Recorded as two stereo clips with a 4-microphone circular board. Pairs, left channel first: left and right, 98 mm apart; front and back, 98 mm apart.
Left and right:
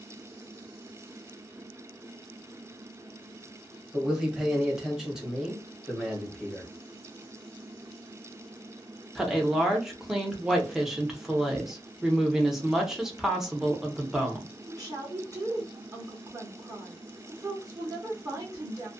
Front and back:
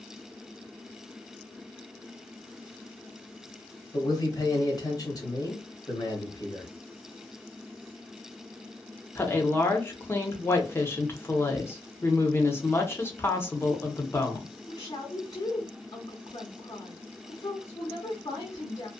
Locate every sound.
3.9 s a man speaking: 10° right, 1.1 m
9.2 s a woman speaking: 10° right, 0.7 m
14.7 s a woman speaking: 45° right, 1.1 m